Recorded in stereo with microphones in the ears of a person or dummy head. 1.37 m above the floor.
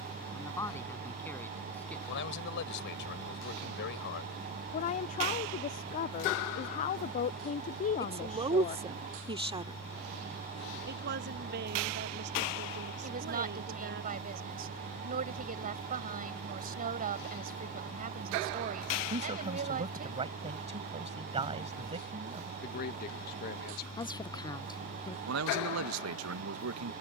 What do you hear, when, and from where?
0.3 s a man speaking: 20° left (ahead or behind); by 2.0 s 10° left (ahead or behind)
2.1 s a man speaking: 65° left (ahead or behind)
4.7 s a woman speaking: 45° left (ahead or behind)
8.0 s a woman speaking: 25° right (ahead or behind)
10.9 s a woman speaking: 55° right (ahead or behind)
13.0 s a woman speaking: 40° right (ahead or behind)
19.1 s a man speaking: 30° right (ahead or behind)
22.6 s a man speaking: 50° left (ahead or behind)
24.0 s a woman speaking: 25° left (ahead or behind)
25.3 s a man speaking: 80° right